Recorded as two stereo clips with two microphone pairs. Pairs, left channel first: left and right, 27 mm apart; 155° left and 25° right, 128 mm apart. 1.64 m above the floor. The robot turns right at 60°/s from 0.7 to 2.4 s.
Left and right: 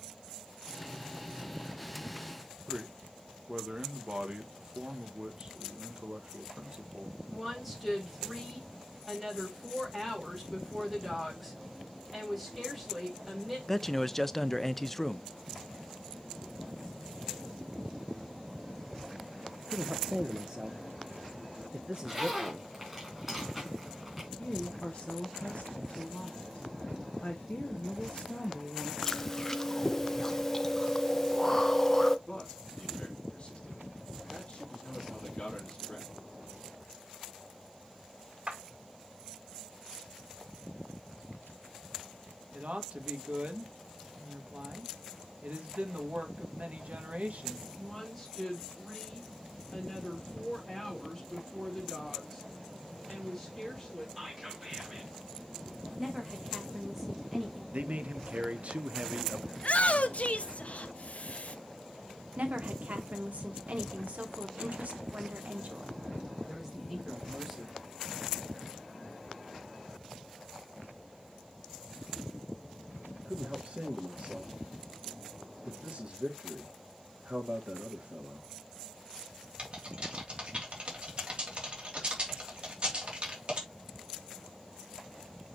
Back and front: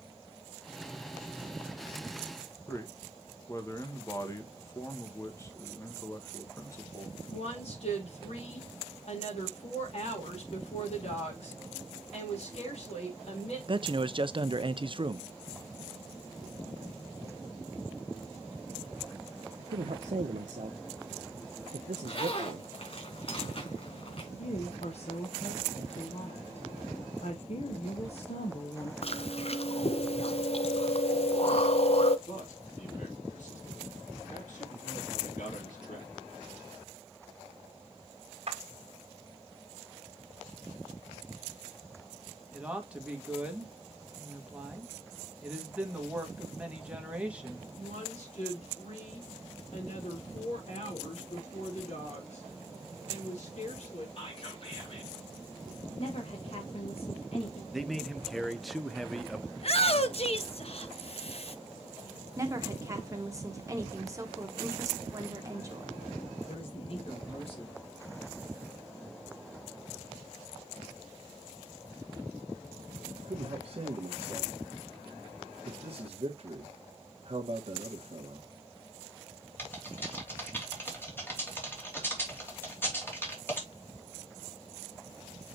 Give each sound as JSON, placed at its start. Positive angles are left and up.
{"t": 2.7, "sound": "a man speaking", "azimuth_deg": -140, "distance_m": 1.4}
{"t": 7.3, "sound": "a woman speaking", "azimuth_deg": -175, "distance_m": 4.0}
{"t": 13.7, "sound": "a man speaking", "azimuth_deg": 10, "distance_m": 0.6}
{"t": 19.6, "sound": "a man speaking", "azimuth_deg": -40, "distance_m": 0.7}
{"t": 21.9, "sound": "a zipper", "azimuth_deg": -170, "distance_m": 3.5}
{"t": 24.4, "sound": "a woman speaking", "azimuth_deg": 120, "distance_m": 1.2}
{"t": 29.0, "sound": "chewing", "azimuth_deg": 165, "distance_m": 0.7}
{"t": 32.3, "sound": "a man speaking", "azimuth_deg": 145, "distance_m": 2.5}
{"t": 38.5, "sound": "a clap", "azimuth_deg": -65, "distance_m": 1.9}
{"t": 42.5, "sound": "a woman speaking", "azimuth_deg": -110, "distance_m": 1.9}
{"t": 47.8, "sound": "a woman speaking", "azimuth_deg": 180, "distance_m": 4.0}
{"t": 54.2, "sound": "whispering", "azimuth_deg": -165, "distance_m": 5.0}
{"t": 56.0, "sound": "a woman speaking", "azimuth_deg": -170, "distance_m": 2.0}
{"t": 57.7, "sound": "a man speaking", "azimuth_deg": -120, "distance_m": 1.0}
{"t": 59.6, "sound": "a shout", "azimuth_deg": 115, "distance_m": 1.0}
{"t": 62.4, "sound": "a woman speaking", "azimuth_deg": -90, "distance_m": 1.9}
{"t": 66.5, "sound": "a man speaking", "azimuth_deg": -165, "distance_m": 2.5}
{"t": 73.2, "sound": "a man speaking", "azimuth_deg": -65, "distance_m": 1.7}
{"t": 79.6, "sound": "typing on a keyboard", "azimuth_deg": -135, "distance_m": 3.0}